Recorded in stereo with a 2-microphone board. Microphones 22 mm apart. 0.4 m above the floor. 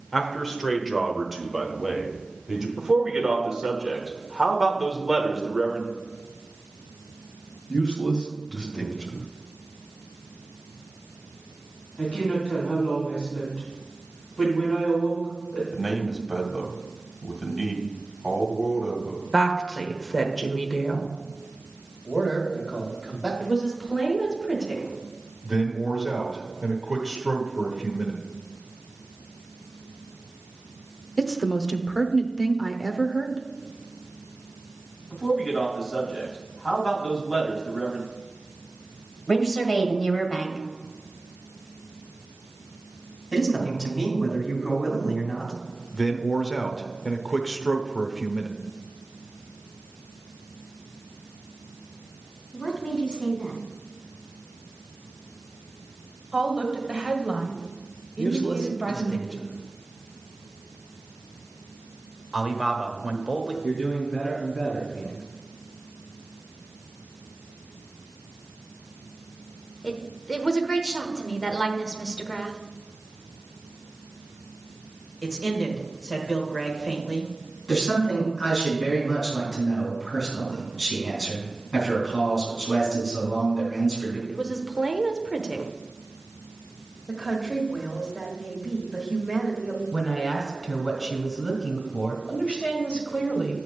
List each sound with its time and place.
0.1 s a man speaking: 10° left (ahead or behind), 0.9 m; by 2.7 s 10° right (ahead or behind), 1.9 m
2.8 s a man speaking: 30° right (ahead or behind), 1.3 m
7.7 s a man speaking: 35° left (ahead or behind), 2.5 m
12.0 s a woman speaking: 50° left (ahead or behind), 3 m
15.7 s a man speaking: 10° right (ahead or behind), 1.7 m
19.3 s a woman speaking: 10° left (ahead or behind), 1.2 m
22.1 s a man speaking: 20° left (ahead or behind), 2.5 m
23.4 s a woman speaking: 25° left (ahead or behind), 4 m
25.4 s a man speaking: 20° right (ahead or behind), 1.2 m
31.2 s a woman speaking: 15° left (ahead or behind), 0.8 m
35.1 s a man speaking: 30° left (ahead or behind), 3 m
39.3 s a woman speaking: 35° left (ahead or behind), 1.5 m
43.3 s a man speaking: 15° left (ahead or behind), 3.5 m
45.9 s a man speaking: 20° left (ahead or behind), 0.9 m
52.5 s a woman speaking: 40° left (ahead or behind), 2.5 m
56.3 s a woman speaking: 40° right (ahead or behind), 1.5 m
58.2 s a man speaking: 35° left (ahead or behind), 1.5 m
62.3 s a man speaking: 30° right (ahead or behind), 1.2 m
63.6 s a man speaking: 35° left (ahead or behind), 3.5 m
69.8 s a woman speaking: 35° left (ahead or behind), 1.0 m
75.2 s a man speaking: 25° left (ahead or behind), 1.8 m
77.7 s a man speaking: 20° left (ahead or behind), 4 m
84.3 s a woman speaking: 30° right (ahead or behind), 0.8 m
87.1 s a woman speaking: 5° left (ahead or behind), 1.5 m
89.9 s a woman speaking: 10° left (ahead or behind), 2 m
92.3 s a woman speaking: 50° left (ahead or behind), 2.5 m